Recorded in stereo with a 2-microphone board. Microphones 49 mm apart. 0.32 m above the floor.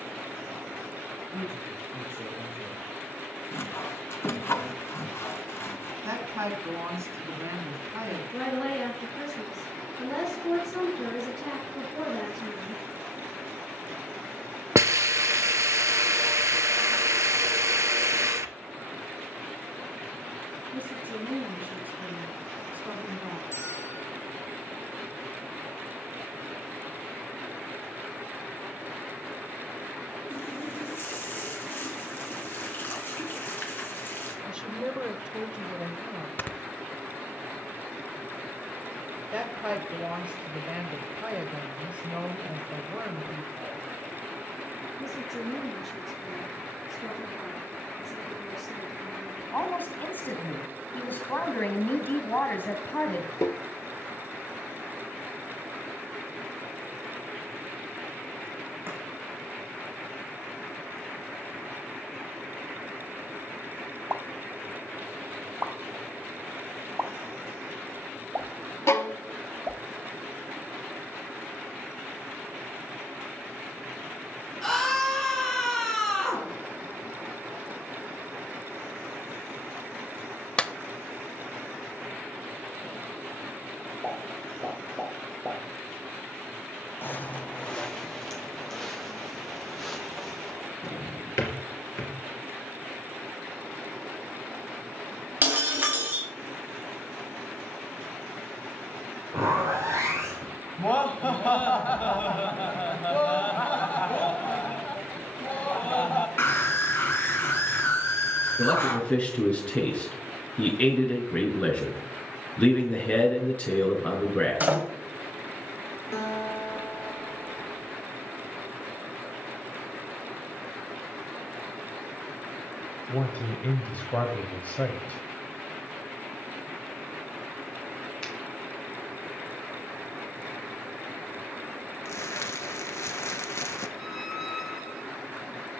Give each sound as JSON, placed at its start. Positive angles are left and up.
{"t": 1.3, "sound": "a man speaking", "side_deg": -60, "distance_m": 6.5}
{"t": 3.5, "sound": "sawing", "side_deg": 55, "distance_m": 1.2}
{"t": 6.0, "sound": "a woman speaking", "side_deg": -70, "distance_m": 3.0}
{"t": 8.3, "sound": "a woman speaking", "side_deg": 5, "distance_m": 4.0}
{"t": 14.8, "sound": "a hiss", "side_deg": -75, "distance_m": 0.8}
{"t": 20.7, "sound": "a woman speaking", "side_deg": -35, "distance_m": 2.5}
{"t": 23.5, "sound": "a bell", "side_deg": 60, "distance_m": 2.5}
{"t": 30.3, "sound": "a running tap", "side_deg": 45, "distance_m": 2.5}
{"t": 34.5, "sound": "a woman speaking", "side_deg": -20, "distance_m": 0.9}
{"t": 36.4, "sound": "snoring", "side_deg": 40, "distance_m": 0.6}
{"t": 39.3, "sound": "a woman speaking", "side_deg": -25, "distance_m": 1.3}
{"t": 45.0, "sound": "a woman speaking", "side_deg": 0, "distance_m": 5.5}
{"t": 49.5, "sound": "a woman speaking", "side_deg": 40, "distance_m": 2.0}
{"t": 53.4, "sound": "tapping", "side_deg": 70, "distance_m": 0.9}
{"t": 58.9, "sound": "chopping", "side_deg": -45, "distance_m": 5.0}
{"t": 64.1, "sound": "a pop", "side_deg": -40, "distance_m": 1.0}
{"t": 68.9, "sound": "a violin", "side_deg": 65, "distance_m": 1.3}
{"t": 74.6, "sound": "a scream", "side_deg": 10, "distance_m": 5.5}
{"t": 80.6, "sound": "a clap", "side_deg": 20, "distance_m": 0.6}
{"t": 84.0, "sound": "a pop", "side_deg": -20, "distance_m": 3.5}
{"t": 87.0, "sound": "footsteps", "side_deg": 45, "distance_m": 0.9}
{"t": 90.8, "sound": "a drawer", "side_deg": 70, "distance_m": 2.5}
{"t": 95.4, "sound": "breaking glass", "side_deg": -40, "distance_m": 5.0}
{"t": 99.3, "sound": "a zipper", "side_deg": -85, "distance_m": 5.5}
{"t": 100.8, "sound": "laughter", "side_deg": 30, "distance_m": 1.8}
{"t": 106.4, "sound": "a scream", "side_deg": 55, "distance_m": 4.0}
{"t": 108.6, "sound": "a man speaking", "side_deg": 25, "distance_m": 4.5}
{"t": 114.6, "sound": "a door slam", "side_deg": -35, "distance_m": 1.5}
{"t": 116.1, "sound": "a guitar", "side_deg": 75, "distance_m": 2.5}
{"t": 123.1, "sound": "a man speaking", "side_deg": 35, "distance_m": 1.4}
{"t": 128.2, "sound": "a finger snap", "side_deg": 15, "distance_m": 3.5}
{"t": 132.1, "sound": "crumpling", "side_deg": 65, "distance_m": 0.9}
{"t": 134.0, "sound": "a squeak", "side_deg": -5, "distance_m": 4.5}